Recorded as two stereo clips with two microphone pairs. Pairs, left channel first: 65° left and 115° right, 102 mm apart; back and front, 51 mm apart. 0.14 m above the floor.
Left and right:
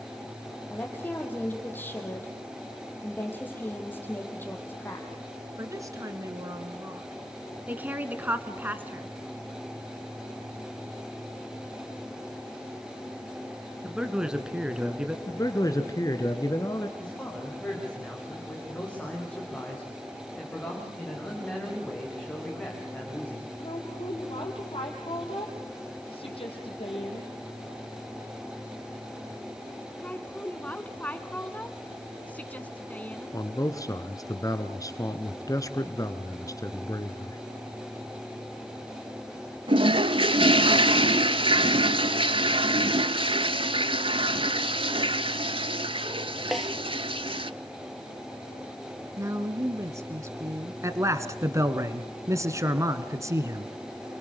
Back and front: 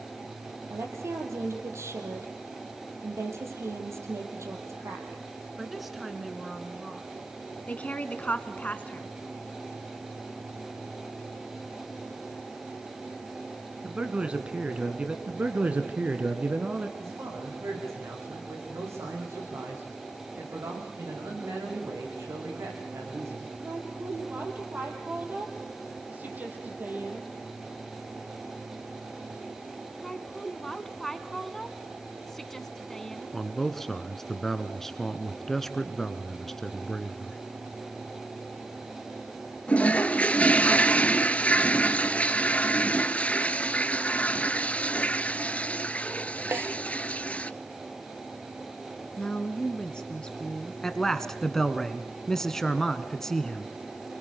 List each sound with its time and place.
0.7 s a woman speaking: 5° right, 4 m
5.6 s a woman speaking: 85° right, 1.9 m
7.7 s a woman speaking: 165° right, 1.4 m
13.8 s a man speaking: 40° right, 1.8 m
15.3 s a man speaking: 40° left, 1.5 m
17.0 s a man speaking: 15° right, 9.5 m
23.6 s a woman speaking: 50° left, 4.5 m
30.0 s a woman speaking: 110° left, 1.2 m
33.3 s a man speaking: 100° left, 1.4 m
39.7 s a toilet flushing: 125° right, 0.6 m
46.5 s a snare drum: 25° right, 0.6 m
49.1 s a woman speaking: 125° right, 1.2 m
50.8 s a man speaking: 105° right, 1.3 m